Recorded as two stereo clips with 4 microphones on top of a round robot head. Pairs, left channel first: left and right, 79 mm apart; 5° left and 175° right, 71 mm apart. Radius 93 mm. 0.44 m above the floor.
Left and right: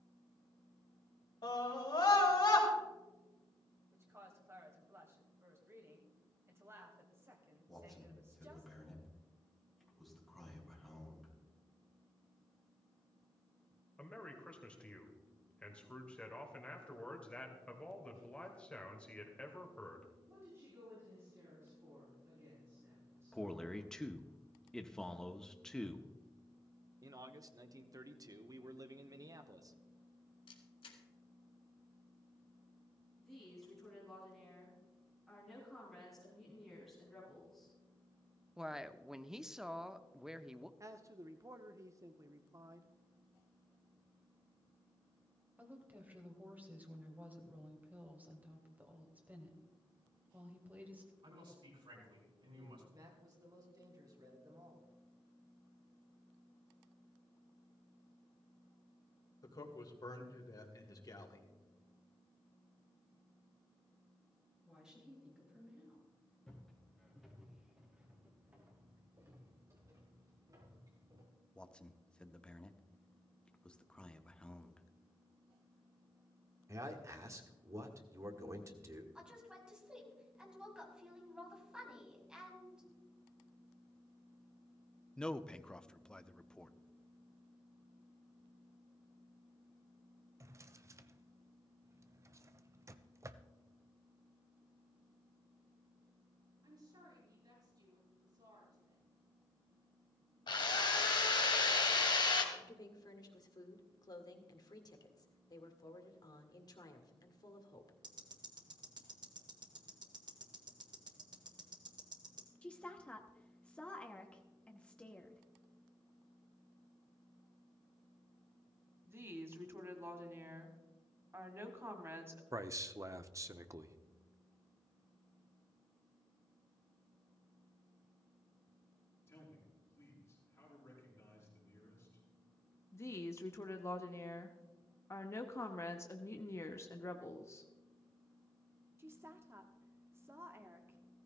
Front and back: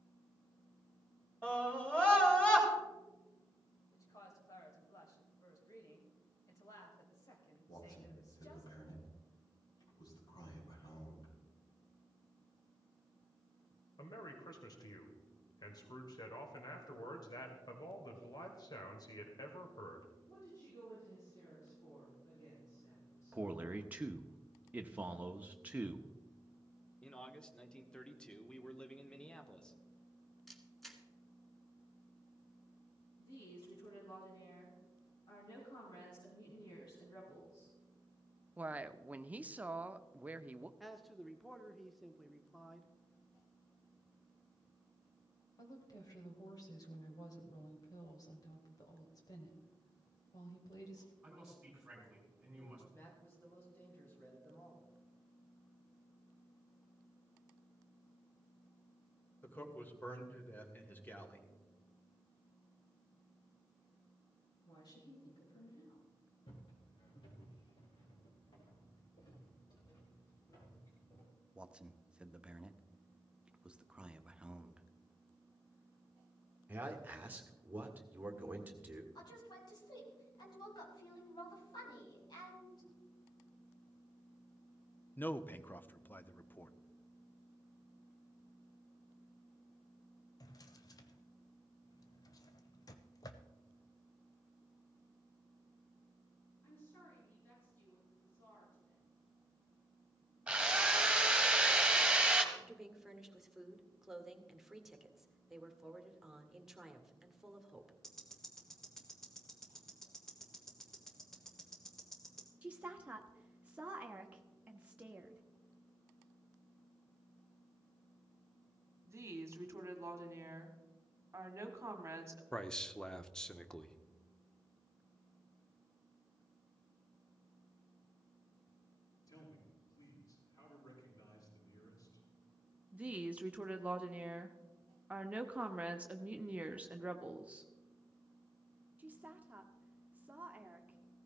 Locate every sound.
1.4 s a scream: 75° left, 3.5 m
3.9 s a woman speaking: 35° right, 3 m
7.7 s a man speaking: straight ahead, 5.5 m
14.0 s a man speaking: 15° left, 2 m
20.3 s a woman speaking: 35° right, 6.5 m
23.3 s a man speaking: 160° left, 0.8 m
27.0 s a man speaking: 70° right, 1.2 m
30.5 s a camera shutter: 90° left, 1.7 m
33.2 s a woman speaking: straight ahead, 4.5 m
38.6 s a woman speaking: 160° right, 0.7 m
40.8 s a man speaking: 85° right, 0.9 m
45.6 s a woman speaking: 25° right, 3 m
51.2 s a man speaking: 95° right, 5.5 m
52.9 s a man speaking: 55° right, 4 m
59.4 s a man speaking: 65° left, 2.5 m
64.7 s a woman speaking: 10° right, 8 m
66.5 s footsteps: 10° left, 3.5 m; by 71.2 s 50° right, 5 m
71.5 s a man speaking: 145° left, 1.0 m
76.7 s a man speaking: 120° right, 1.7 m
79.2 s a woman speaking: 10° right, 4 m
85.2 s a man speaking: 20° left, 0.8 m
90.4 s a drawer: 35° right, 0.7 m
96.6 s a woman speaking: 60° right, 8 m
100.5 s a drill: 110° left, 2 m
102.5 s a woman speaking: 100° left, 2 m
108.0 s ticking: 80° right, 1.7 m
112.6 s a woman speaking: 145° left, 1.0 m
119.0 s a woman speaking: 140° right, 1.7 m
122.5 s a man speaking: 70° right, 0.9 m
129.3 s a man speaking: 30° left, 6.5 m
132.9 s a woman speaking: 125° left, 0.9 m
139.0 s a woman speaking: 125° right, 1.4 m